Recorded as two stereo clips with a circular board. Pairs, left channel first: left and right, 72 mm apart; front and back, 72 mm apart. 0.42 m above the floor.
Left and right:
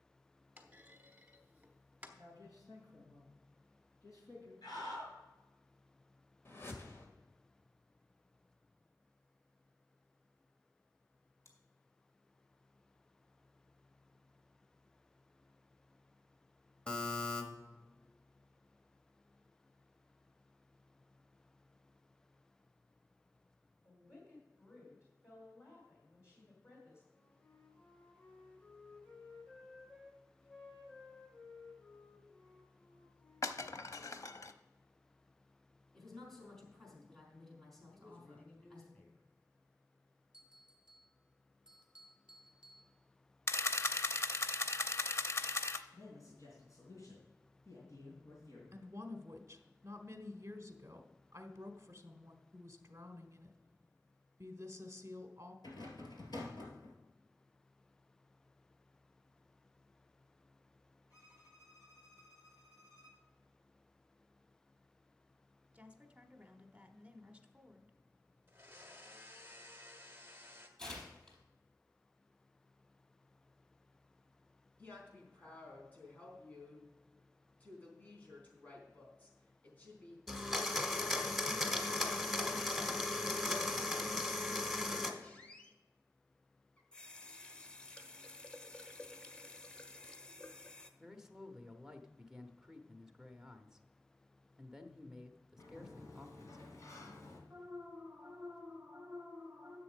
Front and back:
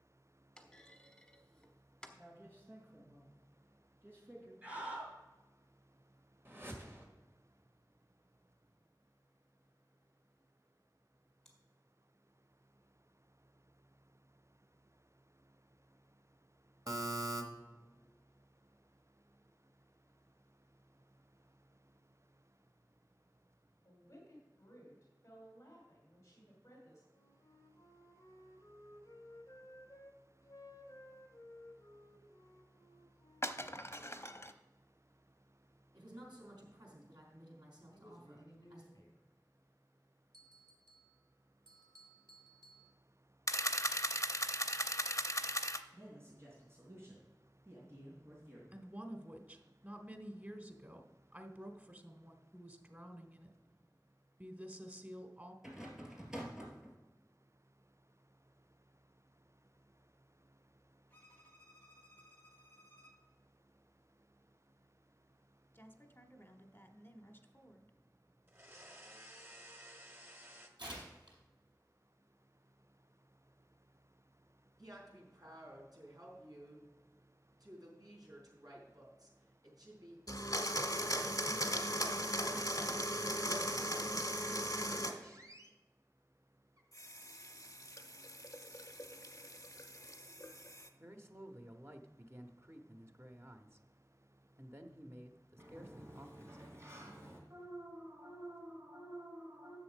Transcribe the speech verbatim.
Now just think for a moment. Just figure. The wicked brute fell laughing when she had read this. It was not so much a present that I permitted myself to offer as then the suggested solution, the idea or theory. And one of which, not many years ago, I broke for someone who was drowning in it. Be this a seal op. Jasper turned around at that and then rushed forward. He ought to be proud to help you to the leisure to write books. It should be. Very slowly, a light began to creep in his gray eyes, and then he made the scarcely obvious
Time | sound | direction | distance
0.6 | a clunk | 65° right | 1.3 m
2.2 | a man speaking | 125° left | 5.5 m
4.6 | a scream | 110° left | 5.5 m
6.5 | a whoosh | 130° left | 1.9 m
11.4 | chewing | 80° left | 1.9 m
16.9 | a buzzer | 165° left | 1.3 m
23.8 | a woman speaking | 45° left | 3 m
27.1 | a flute | 30° left | 1.8 m
33.4 | breaking glass | 50° left | 0.6 m
35.9 | a woman speaking | 170° left | 4 m
37.9 | a man speaking | 25° left | 4 m
40.3 | a bell | 165° right | 3.5 m
43.5 | a camera shutter | 40° left | 0.6 m
45.9 | a man speaking | 130° left | 3.5 m
48.7 | a woman speaking | 125° right | 1.2 m
55.6 | a rattle | 100° left | 2 m
61.1 | a violin | 65° left | 2.5 m
65.7 | a woman speaking | 30° right | 1.0 m
68.5 | a blender | 140° right | 1.3 m
70.8 | tearing paper | 170° left | 4 m
74.8 | a woman speaking | 155° left | 3.5 m
80.3 | a blender | straight ahead | 1.3 m
85.2 | a squeak | 155° left | 1.4 m
86.9 | a running tap | 15° left | 0.9 m
91.0 | a man speaking | 170° right | 0.9 m
95.6 | a sliding door | 130° left | 2.5 m
97.5 | an alarm | 145° right | 3 m